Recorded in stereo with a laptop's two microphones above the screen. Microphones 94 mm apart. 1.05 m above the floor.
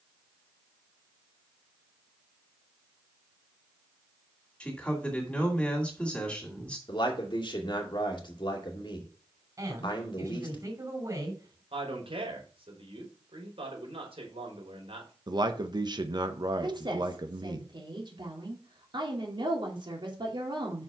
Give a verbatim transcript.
She coveted no man's possessions. The like of thee should not rise to the like of me. I And am the if you can least of think of a way "I don't care," said the youth, for he thought it would not take long to learn that. The like of thee should not rise to the Princess, like of said the me. page, bowing, I am in no one's service but your own.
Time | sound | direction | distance
4.6 | a man speaking | 15° left (ahead or behind) | 2 m
6.9 | a man speaking | 55° left (ahead or behind) | 2.5 m
9.6 | a woman speaking | 35° right (ahead or behind) | 4.5 m
11.7 | a man speaking | 80° right | 3.5 m
15.3 | a man speaking | 50° right (ahead or behind) | 1.0 m
16.6 | a woman speaking | 55° right (ahead or behind) | 3 m